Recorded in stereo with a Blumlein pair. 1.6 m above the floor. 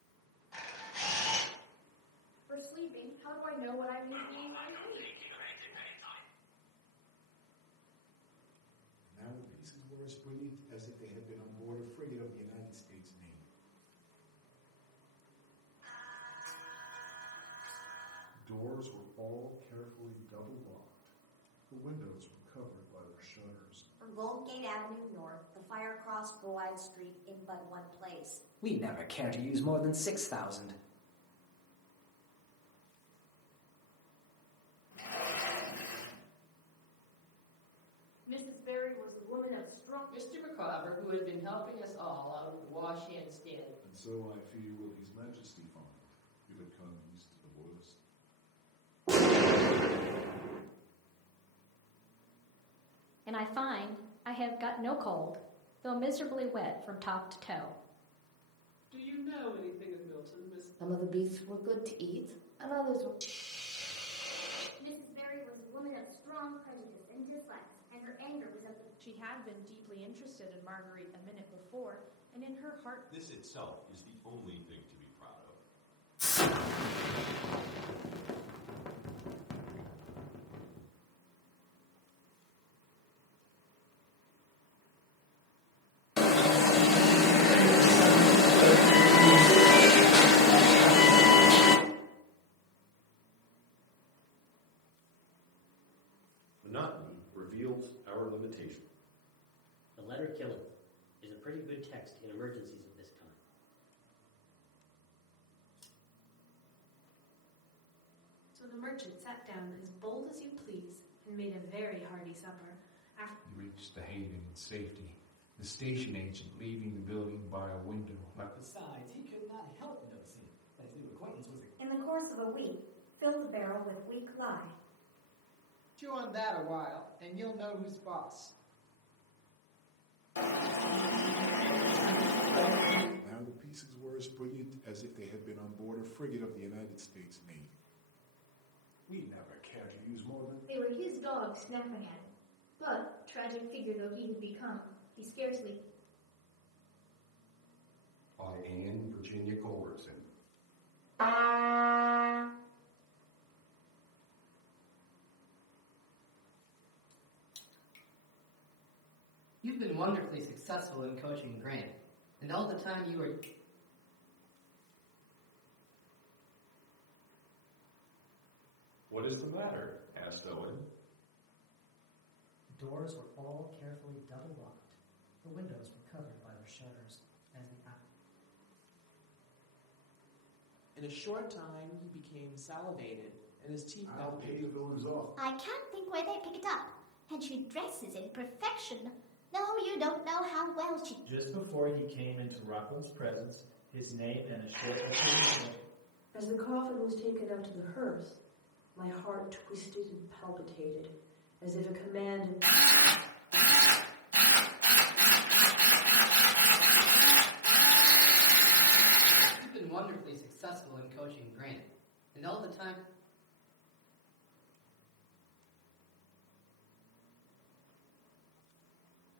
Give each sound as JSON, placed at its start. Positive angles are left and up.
{"t": 0.5, "sound": "a camera shutter", "azimuth_deg": 15, "distance_m": 1.4}
{"t": 2.5, "sound": "a woman speaking", "azimuth_deg": 60, "distance_m": 0.7}
{"t": 4.1, "sound": "whispering", "azimuth_deg": 65, "distance_m": 0.7}
{"t": 9.1, "sound": "a man speaking", "azimuth_deg": 25, "distance_m": 1.2}
{"t": 15.8, "sound": "singing", "azimuth_deg": -60, "distance_m": 1.1}
{"t": 18.3, "sound": "a man speaking", "azimuth_deg": -35, "distance_m": 0.7}
{"t": 24.0, "sound": "a woman speaking", "azimuth_deg": -40, "distance_m": 1.0}
{"t": 28.6, "sound": "a man speaking", "azimuth_deg": 15, "distance_m": 0.7}
{"t": 34.9, "sound": "a sliding door", "azimuth_deg": 55, "distance_m": 0.7}
{"t": 38.3, "sound": "a woman speaking", "azimuth_deg": 60, "distance_m": 0.6}
{"t": 40.1, "sound": "a woman speaking", "azimuth_deg": 0, "distance_m": 1.3}
{"t": 43.8, "sound": "a man speaking", "azimuth_deg": 35, "distance_m": 0.7}
{"t": 49.1, "sound": "an explosion", "azimuth_deg": -20, "distance_m": 0.9}
{"t": 53.3, "sound": "a woman speaking", "azimuth_deg": -10, "distance_m": 0.6}
{"t": 58.9, "sound": "a woman speaking", "azimuth_deg": 20, "distance_m": 1.0}
{"t": 60.8, "sound": "a woman speaking", "azimuth_deg": -30, "distance_m": 0.8}
{"t": 63.2, "sound": "a hiss", "azimuth_deg": 10, "distance_m": 0.7}
{"t": 64.8, "sound": "a woman speaking", "azimuth_deg": -65, "distance_m": 1.2}
{"t": 69.0, "sound": "a woman speaking", "azimuth_deg": -5, "distance_m": 0.6}
{"t": 73.1, "sound": "a man speaking", "azimuth_deg": 5, "distance_m": 1.3}
{"t": 76.2, "sound": "an explosion", "azimuth_deg": 15, "distance_m": 0.6}
{"t": 86.2, "sound": "an alarm", "azimuth_deg": 20, "distance_m": 0.6}
{"t": 96.6, "sound": "a man speaking", "azimuth_deg": -45, "distance_m": 0.7}
{"t": 100.0, "sound": "a man speaking", "azimuth_deg": 5, "distance_m": 0.8}
{"t": 105.8, "sound": "scissors", "azimuth_deg": 15, "distance_m": 1.4}
{"t": 108.5, "sound": "a woman speaking", "azimuth_deg": 25, "distance_m": 1.3}
{"t": 113.5, "sound": "a man speaking", "azimuth_deg": 15, "distance_m": 1.3}
{"t": 118.5, "sound": "a man speaking", "azimuth_deg": -5, "distance_m": 1.2}
{"t": 121.8, "sound": "a woman speaking", "azimuth_deg": -70, "distance_m": 0.7}
{"t": 126.0, "sound": "a woman speaking", "azimuth_deg": -15, "distance_m": 0.7}
{"t": 130.3, "sound": "an alarm", "azimuth_deg": 60, "distance_m": 0.7}
{"t": 133.1, "sound": "a man speaking", "azimuth_deg": -10, "distance_m": 0.5}
{"t": 139.1, "sound": "a man speaking", "azimuth_deg": 50, "distance_m": 0.6}
{"t": 140.7, "sound": "a woman speaking", "azimuth_deg": -65, "distance_m": 1.2}
{"t": 148.4, "sound": "a man speaking", "azimuth_deg": -50, "distance_m": 1.3}
{"t": 151.2, "sound": "a trumpet", "azimuth_deg": -30, "distance_m": 1.0}
{"t": 157.1, "sound": "a crack", "azimuth_deg": 50, "distance_m": 0.7}
{"t": 159.6, "sound": "a man speaking", "azimuth_deg": -30, "distance_m": 1.2}
{"t": 163.4, "sound": "a finger snap", "azimuth_deg": 50, "distance_m": 0.7}
{"t": 169.1, "sound": "a man speaking", "azimuth_deg": -70, "distance_m": 0.7}
{"t": 172.7, "sound": "a man speaking", "azimuth_deg": 10, "distance_m": 1.3}
{"t": 181.0, "sound": "a woman speaking", "azimuth_deg": 20, "distance_m": 0.9}
{"t": 184.0, "sound": "a man speaking", "azimuth_deg": -65, "distance_m": 1.2}
{"t": 185.4, "sound": "a woman speaking", "azimuth_deg": -10, "distance_m": 0.7}
{"t": 191.3, "sound": "a man speaking", "azimuth_deg": -60, "distance_m": 1.3}
{"t": 194.7, "sound": "a camera shutter", "azimuth_deg": -60, "distance_m": 1.0}
{"t": 196.3, "sound": "a woman speaking", "azimuth_deg": 20, "distance_m": 1.1}
{"t": 202.6, "sound": "a drill", "azimuth_deg": -65, "distance_m": 1.2}
{"t": 209.6, "sound": "a man speaking", "azimuth_deg": 25, "distance_m": 1.2}